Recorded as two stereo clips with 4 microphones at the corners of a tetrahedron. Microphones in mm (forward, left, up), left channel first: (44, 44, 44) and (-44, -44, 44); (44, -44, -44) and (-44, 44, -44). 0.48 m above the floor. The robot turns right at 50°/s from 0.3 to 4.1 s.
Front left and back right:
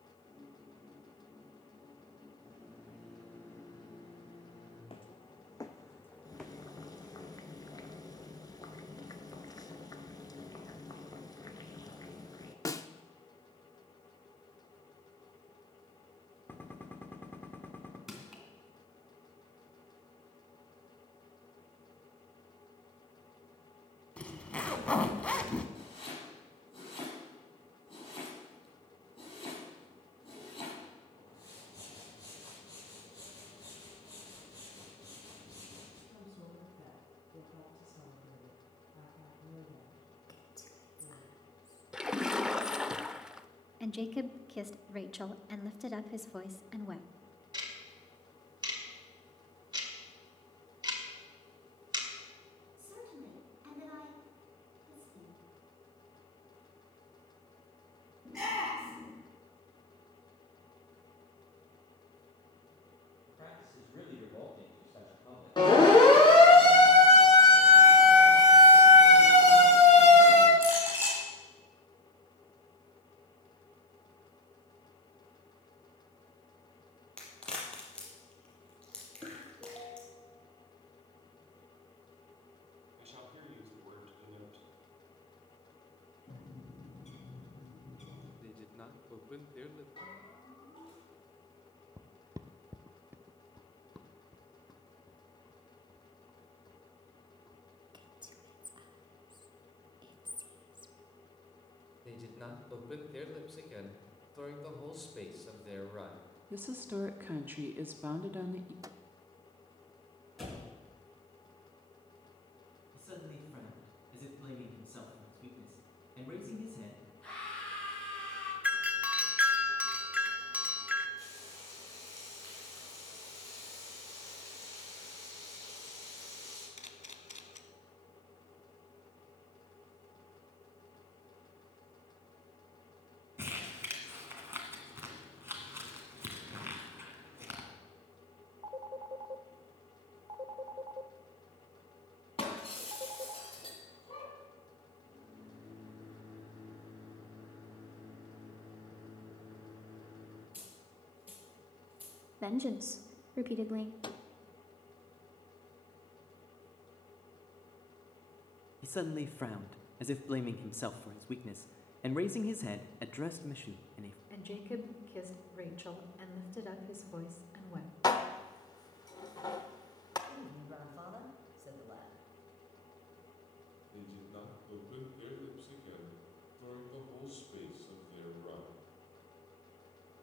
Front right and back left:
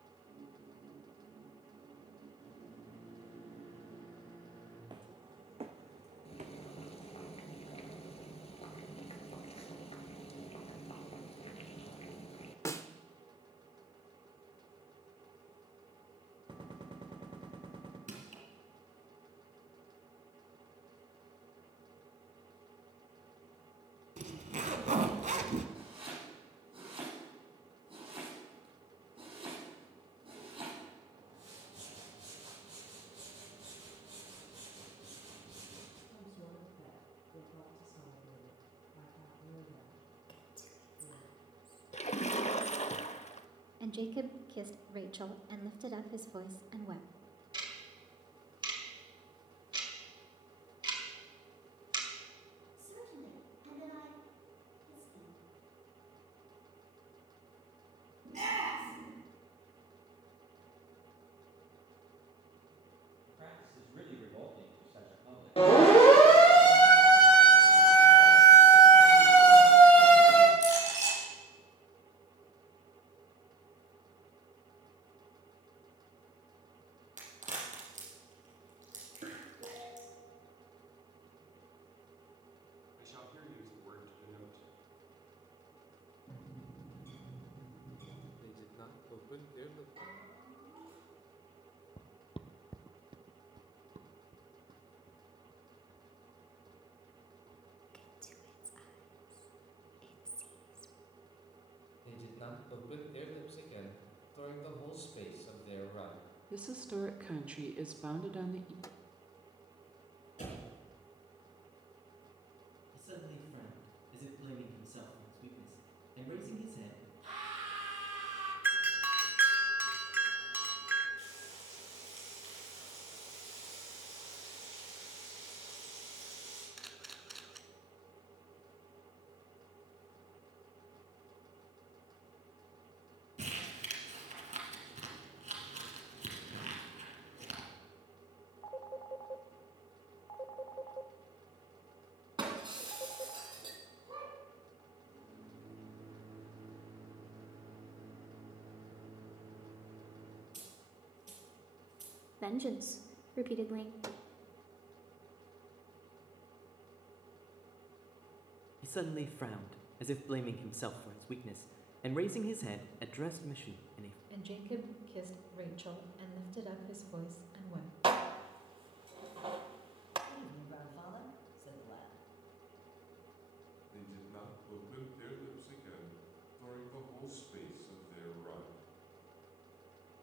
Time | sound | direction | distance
2.4 | a microwave | 80° right | 4 m
4.9 | footsteps | 80° left | 1.4 m
6.2 | boiling | 10° right | 1.1 m
12.7 | a snare drum | straight ahead | 0.7 m
16.5 | a gunshot | 115° left | 1.6 m
18.1 | crushing | 140° left | 3 m
24.2 | a zipper | 125° left | 1.2 m
25.8 | chopping | 90° left | 7.5 m
31.1 | a whoosh | 105° left | 9.5 m
36.1 | a woman speaking | 5° right | 5.5 m
40.3 | whispering | 10° right | 1.2 m
41.9 | a splash | 50° right | 0.7 m
43.8 | a woman speaking | 135° left | 0.8 m
47.5 | ticking | straight behind | 2 m
52.8 | a woman speaking | 150° left | 6.5 m
58.2 | a shout | 140° left | 9 m
63.3 | a man speaking | 105° left | 3 m
65.6 | a siren | 5° right | 4.5 m
70.6 | a clink | 150° left | 8.5 m
77.2 | a crack | 125° left | 4 m
79.6 | a ringtone | 140° left | 5 m
83.0 | a man speaking | 170° right | 3 m
86.3 | a bird | 20° left | 4.5 m
88.4 | a man speaking | 25° right | 1.2 m
90.0 | a bell | 95° left | 7 m
92.0 | footsteps | 70° right | 1.0 m
97.9 | whispering | 125° right | 1.2 m
102.0 | a man speaking | 45° right | 2.5 m
106.5 | a woman speaking | 170° right | 1.0 m
108.8 | a microwave | 85° right | 0.6 m
110.4 | a door slam | 45° right | 5 m
112.9 | a man speaking | 120° left | 6.5 m
117.2 | a scream | 125° left | 8.5 m
118.6 | a doorbell | 170° left | 1.3 m
121.2 | frying | 105° left | 6.5 m
126.8 | a camera shutter | 45° left | 1.2 m
133.4 | crumpling | 155° left | 2 m
138.6 | a phone ringing | 95° right | 0.9 m
142.4 | breaking glass | 85° left | 2.5 m
145.1 | a microwave | 145° left | 7.5 m
150.5 | a dropped coin | 150° left | 4.5 m
152.4 | a woman speaking | 175° right | 0.8 m
154.0 | a microwave | 80° left | 0.7 m
158.8 | a man speaking | straight ahead | 0.7 m
164.3 | a woman speaking | 115° left | 1.7 m
168.0 | dishes clattering | 100° left | 1.0 m
170.3 | a man speaking | 70° right | 2.5 m
173.9 | a man speaking | 20° left | 3 m